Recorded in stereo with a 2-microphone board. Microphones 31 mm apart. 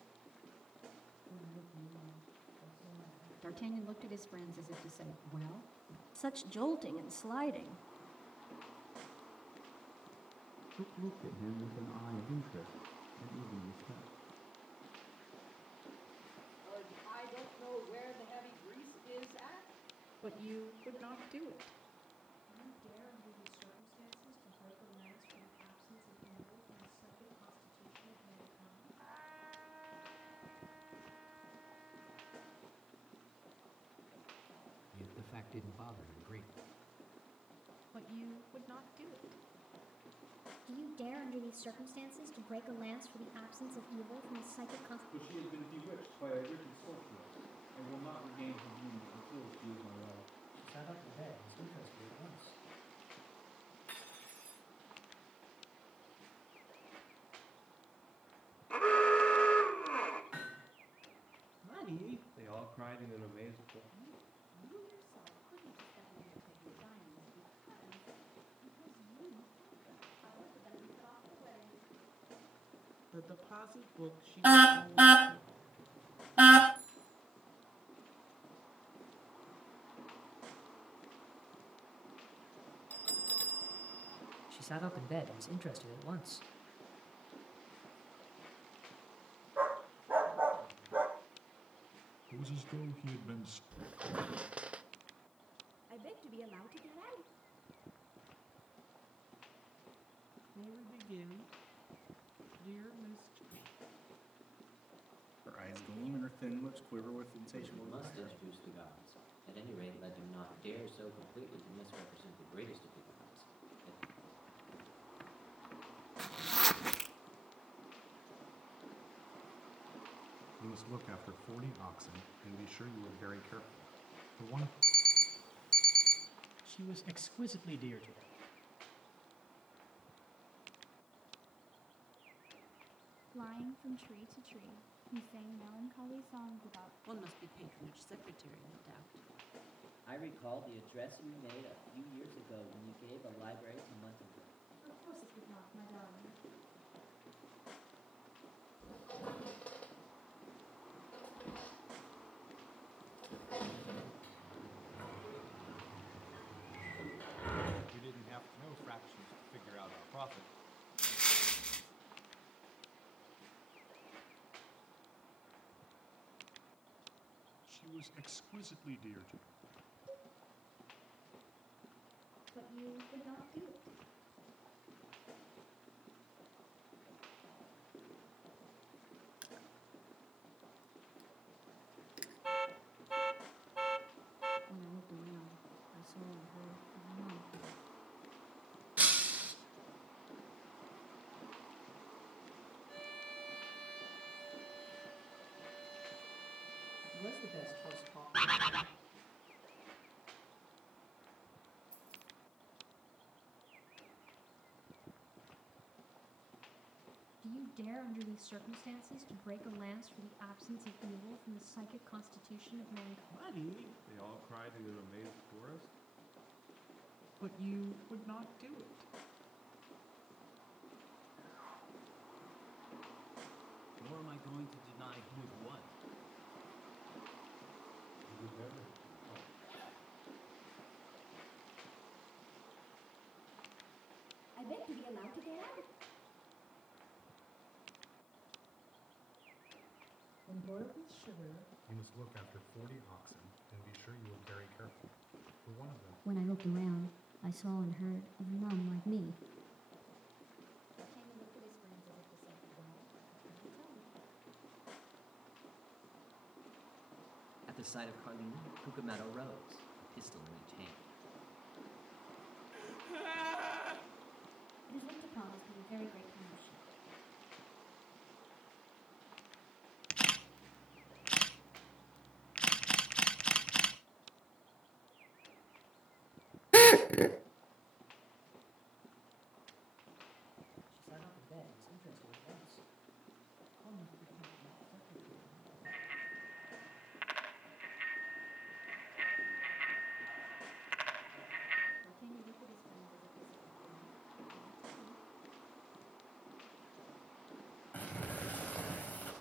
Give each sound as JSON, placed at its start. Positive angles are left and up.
{"t": 1.3, "sound": "a woman speaking", "side_deg": -15, "distance_m": 6.0}
{"t": 3.4, "sound": "a woman speaking", "side_deg": 5, "distance_m": 1.3}
{"t": 6.2, "sound": "a woman speaking", "side_deg": 20, "distance_m": 1.1}
{"t": 10.8, "sound": "a man speaking", "side_deg": 0, "distance_m": 2.0}
{"t": 16.6, "sound": "a woman speaking", "side_deg": 45, "distance_m": 4.5}
{"t": 20.2, "sound": "a woman speaking", "side_deg": -40, "distance_m": 2.5}
{"t": 22.5, "sound": "a woman speaking", "side_deg": 0, "distance_m": 6.5}
{"t": 29.0, "sound": "a trumpet", "side_deg": -25, "distance_m": 1.9}
{"t": 34.9, "sound": "a man speaking", "side_deg": 20, "distance_m": 1.6}
{"t": 37.9, "sound": "a woman speaking", "side_deg": -35, "distance_m": 1.2}
{"t": 40.7, "sound": "a woman speaking", "side_deg": -60, "distance_m": 3.5}
{"t": 45.1, "sound": "a man speaking", "side_deg": 40, "distance_m": 4.0}
{"t": 50.5, "sound": "a man speaking", "side_deg": 55, "distance_m": 7.0}
{"t": 53.9, "sound": "cutlery clinking", "side_deg": 45, "distance_m": 9.5}
{"t": 58.7, "sound": "an alarm", "side_deg": 30, "distance_m": 2.5}
{"t": 60.3, "sound": "hammering", "side_deg": -30, "distance_m": 9.5}
{"t": 61.6, "sound": "a man speaking", "side_deg": -30, "distance_m": 2.0}
{"t": 63.9, "sound": "a woman speaking", "side_deg": 25, "distance_m": 8.0}
{"t": 70.2, "sound": "a woman speaking", "side_deg": -40, "distance_m": 6.0}
{"t": 73.1, "sound": "a woman speaking", "side_deg": -35, "distance_m": 2.0}
{"t": 74.4, "sound": "a car horn", "side_deg": -55, "distance_m": 3.0}
{"t": 76.8, "sound": "a bicycle bell", "side_deg": 60, "distance_m": 8.5}
{"t": 82.9, "sound": "a bell", "side_deg": 60, "distance_m": 1.2}
{"t": 84.5, "sound": "a man speaking", "side_deg": 5, "distance_m": 1.5}
{"t": 89.6, "sound": "a dog barking", "side_deg": -70, "distance_m": 2.0}
{"t": 92.3, "sound": "a man speaking", "side_deg": -15, "distance_m": 1.3}
{"t": 93.7, "sound": "a squeak", "side_deg": -40, "distance_m": 0.5}
{"t": 95.9, "sound": "a woman speaking", "side_deg": -55, "distance_m": 2.5}
{"t": 100.5, "sound": "a woman speaking", "side_deg": -55, "distance_m": 1.7}
{"t": 103.5, "sound": "a clunk", "side_deg": 55, "distance_m": 3.0}
{"t": 105.5, "sound": "a man speaking", "side_deg": 0, "distance_m": 1.4}
{"t": 107.5, "sound": "a man speaking", "side_deg": 25, "distance_m": 6.0}
{"t": 114.0, "sound": "typing on a keyboard", "side_deg": 10, "distance_m": 0.9}
{"t": 116.2, "sound": "a zipper", "side_deg": 5, "distance_m": 0.7}
{"t": 120.6, "sound": "a man speaking", "side_deg": -35, "distance_m": 1.4}
{"t": 124.8, "sound": "an alarm clock", "side_deg": 20, "distance_m": 0.6}
{"t": 126.7, "sound": "a man speaking", "side_deg": 25, "distance_m": 1.0}
{"t": 133.3, "sound": "a woman speaking", "side_deg": -30, "distance_m": 1.5}
{"t": 137.1, "sound": "a woman speaking", "side_deg": -5, "distance_m": 1.3}
{"t": 140.1, "sound": "a man speaking", "side_deg": 45, "distance_m": 3.0}
{"t": 144.8, "sound": "a woman speaking", "side_deg": 15, "distance_m": 9.0}
{"t": 148.8, "sound": "a squeak", "side_deg": 45, "distance_m": 2.5}
{"t": 154.2, "sound": "a sliding door", "side_deg": 55, "distance_m": 5.0}
{"t": 157.9, "sound": "a man speaking", "side_deg": 0, "distance_m": 1.1}
{"t": 161.0, "sound": "an explosion", "side_deg": 30, "distance_m": 1.0}
{"t": 167.7, "sound": "a man speaking", "side_deg": 5, "distance_m": 1.1}
{"t": 170.1, "sound": "a cowbell", "side_deg": -45, "distance_m": 4.5}
{"t": 172.6, "sound": "a woman speaking", "side_deg": 10, "distance_m": 4.0}
{"t": 179.4, "sound": "crushing", "side_deg": -40, "distance_m": 0.9}
{"t": 182.4, "sound": "an alarm", "side_deg": -20, "distance_m": 1.2}
{"t": 184.7, "sound": "a woman speaking", "side_deg": -35, "distance_m": 2.0}
{"t": 187.5, "sound": "a drawer", "side_deg": 30, "distance_m": 7.5}
{"t": 189.0, "sound": "breaking glass", "side_deg": -50, "distance_m": 1.6}
{"t": 192.9, "sound": "a violin", "side_deg": 5, "distance_m": 3.5}
{"t": 197.0, "sound": "a man speaking", "side_deg": 25, "distance_m": 6.5}
{"t": 198.3, "sound": "a bird", "side_deg": 25, "distance_m": 1.1}
{"t": 201.9, "sound": "keys jangling", "side_deg": 20, "distance_m": 5.5}
{"t": 207.4, "sound": "a woman speaking", "side_deg": -25, "distance_m": 1.4}
{"t": 213.3, "sound": "a man speaking", "side_deg": 0, "distance_m": 1.7}
{"t": 217.4, "sound": "a woman speaking", "side_deg": 5, "distance_m": 1.8}
{"t": 221.4, "sound": "a whoosh", "side_deg": -40, "distance_m": 6.0}
{"t": 224.0, "sound": "a man speaking", "side_deg": -10, "distance_m": 1.9}
{"t": 228.2, "sound": "a man speaking", "side_deg": 35, "distance_m": 9.5}
{"t": 229.6, "sound": "a zipper", "side_deg": 50, "distance_m": 4.5}
{"t": 234.6, "sound": "a woman speaking", "side_deg": 50, "distance_m": 2.5}
{"t": 240.5, "sound": "a woman speaking", "side_deg": -5, "distance_m": 5.0}
{"t": 241.9, "sound": "a man speaking", "side_deg": 50, "distance_m": 2.5}
{"t": 246.2, "sound": "a woman speaking", "side_deg": -5, "distance_m": 1.1}
{"t": 251.0, "sound": "a woman speaking", "side_deg": -20, "distance_m": 6.0}
{"t": 257.7, "sound": "a man speaking", "side_deg": -35, "distance_m": 1.4}
{"t": 262.7, "sound": "a gasp", "side_deg": -30, "distance_m": 2.0}
{"t": 264.9, "sound": "a woman speaking", "side_deg": 60, "distance_m": 4.0}
{"t": 270.1, "sound": "a camera shutter", "side_deg": 30, "distance_m": 0.6}
{"t": 276.7, "sound": "a drill", "side_deg": 50, "distance_m": 1.0}
{"t": 280.9, "sound": "a man speaking", "side_deg": 5, "distance_m": 6.0}
{"t": 283.8, "sound": "a woman speaking", "side_deg": -65, "distance_m": 4.5}
{"t": 285.9, "sound": "a bicycle bell", "side_deg": -55, "distance_m": 4.0}
{"t": 292.0, "sound": "a woman speaking", "side_deg": 35, "distance_m": 9.0}
{"t": 297.9, "sound": "crumpling", "side_deg": 55, "distance_m": 7.0}